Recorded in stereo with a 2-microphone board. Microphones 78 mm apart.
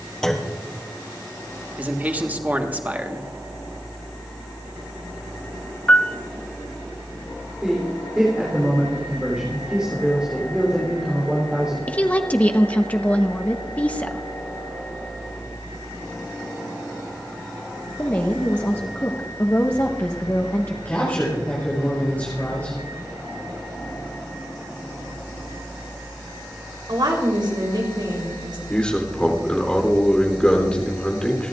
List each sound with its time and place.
0.2 s a clunk: 5° left (ahead or behind), 1.4 m
1.8 s a man speaking: 20° right (ahead or behind), 1.5 m
5.9 s a piano: 15° left (ahead or behind), 0.5 m
7.6 s a man speaking: 10° right (ahead or behind), 3.5 m
11.9 s a woman speaking: 20° left (ahead or behind), 0.9 m
18.0 s a woman speaking: 30° left (ahead or behind), 1.1 m
20.9 s a man speaking: 20° left (ahead or behind), 5 m
26.9 s a woman speaking: 75° right (ahead or behind), 3.5 m
28.7 s a man speaking: 10° left (ahead or behind), 3 m